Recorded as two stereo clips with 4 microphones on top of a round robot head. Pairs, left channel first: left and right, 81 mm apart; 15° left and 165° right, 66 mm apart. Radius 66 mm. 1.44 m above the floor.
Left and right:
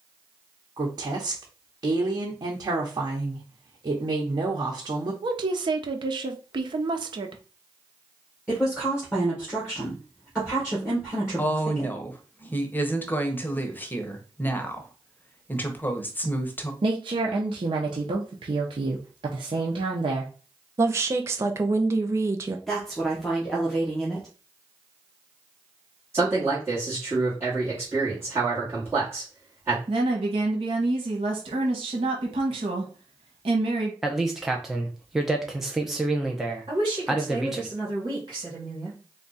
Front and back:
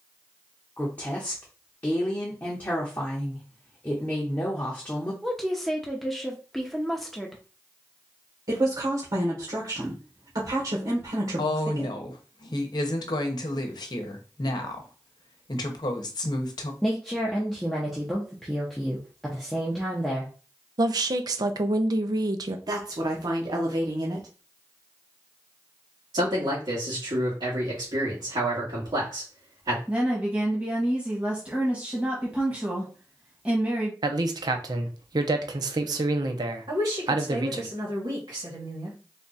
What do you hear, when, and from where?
0.8 s a woman speaking: 50° right, 0.9 m
5.2 s a woman speaking: 75° right, 0.8 m
8.5 s a woman speaking: 175° right, 1.5 m
11.4 s a woman speaking: 20° left, 0.8 m
16.8 s a woman speaking: 75° right, 0.7 m
20.8 s a woman speaking: 150° right, 0.6 m
22.7 s a woman speaking: 175° left, 0.8 m
26.1 s a man speaking: 155° right, 1.9 m
29.9 s a woman speaking: 90° right, 1.2 m
34.0 s a man speaking: straight behind, 0.7 m
36.7 s a woman speaking: 130° right, 2.5 m